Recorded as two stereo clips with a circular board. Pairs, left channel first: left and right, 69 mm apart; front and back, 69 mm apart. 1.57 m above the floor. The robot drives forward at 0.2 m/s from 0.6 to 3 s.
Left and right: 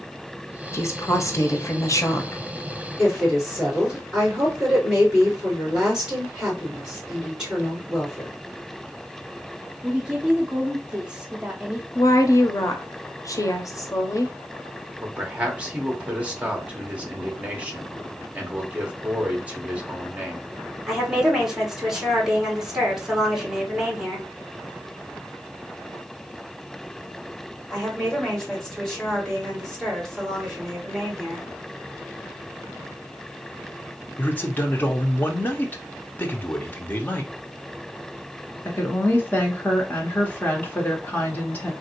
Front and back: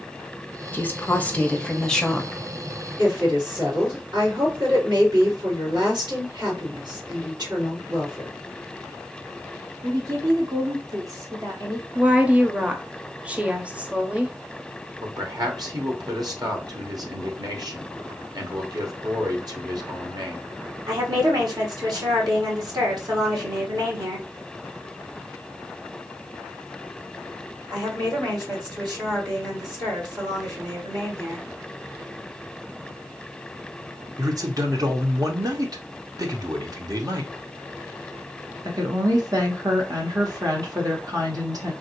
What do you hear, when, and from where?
0.7 s a woman speaking: 55° left, 0.8 m; by 2.4 s 90° left, 0.7 m
3.0 s a woman speaking: 170° right, 2.5 m
9.8 s a woman speaking: 165° right, 0.6 m
11.9 s a woman speaking: 110° left, 0.5 m
15.0 s a man speaking: 160° right, 1.0 m
20.9 s a woman speaking: 175° right, 1.4 m
27.7 s a woman speaking: 170° left, 2 m
34.2 s a man speaking: 150° left, 0.7 m
38.6 s a woman speaking: 155° left, 1.1 m